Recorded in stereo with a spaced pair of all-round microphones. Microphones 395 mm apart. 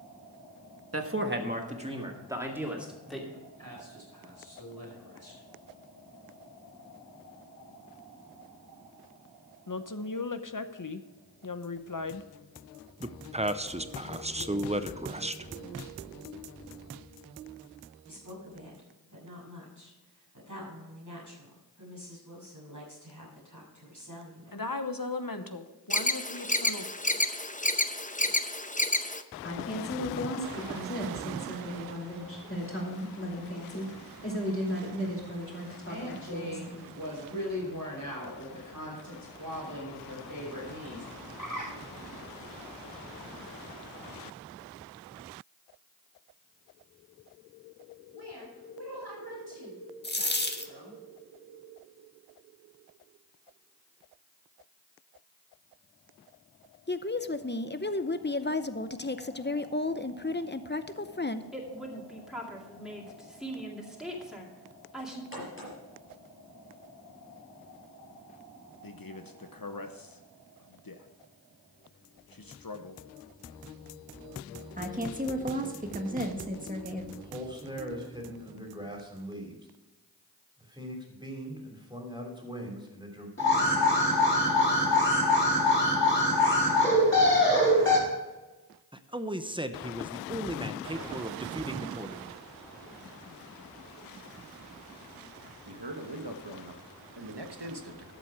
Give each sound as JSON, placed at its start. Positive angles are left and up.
{"t": 0.9, "sound": "a man speaking", "side_deg": -40, "distance_m": 1.3}
{"t": 3.3, "sound": "a man speaking", "side_deg": -60, "distance_m": 5.0}
{"t": 9.7, "sound": "a woman speaking", "side_deg": 50, "distance_m": 0.7}
{"t": 13.0, "sound": "a man speaking", "side_deg": -15, "distance_m": 0.6}
{"t": 18.1, "sound": "a woman speaking", "side_deg": -50, "distance_m": 6.5}
{"t": 24.5, "sound": "a woman speaking", "side_deg": 60, "distance_m": 1.0}
{"t": 25.9, "sound": "an alarm", "side_deg": 20, "distance_m": 0.6}
{"t": 29.4, "sound": "a woman speaking", "side_deg": 30, "distance_m": 3.5}
{"t": 35.9, "sound": "a woman speaking", "side_deg": -55, "distance_m": 5.5}
{"t": 41.4, "sound": "a bird", "side_deg": 50, "distance_m": 4.0}
{"t": 48.1, "sound": "a woman speaking", "side_deg": -75, "distance_m": 5.0}
{"t": 50.0, "sound": "a dropped coin", "side_deg": 25, "distance_m": 1.0}
{"t": 56.9, "sound": "a woman speaking", "side_deg": 25, "distance_m": 0.7}
{"t": 61.5, "sound": "a woman speaking", "side_deg": 0, "distance_m": 2.0}
{"t": 65.3, "sound": "a crack", "side_deg": -30, "distance_m": 6.0}
{"t": 68.8, "sound": "a man speaking", "side_deg": 60, "distance_m": 0.8}
{"t": 74.8, "sound": "a woman speaking", "side_deg": -20, "distance_m": 1.5}
{"t": 77.2, "sound": "a man speaking", "side_deg": -10, "distance_m": 3.0}
{"t": 83.4, "sound": "an alarm", "side_deg": 30, "distance_m": 4.5}
{"t": 88.9, "sound": "a man speaking", "side_deg": -15, "distance_m": 0.8}
{"t": 95.7, "sound": "a man speaking", "side_deg": -85, "distance_m": 1.2}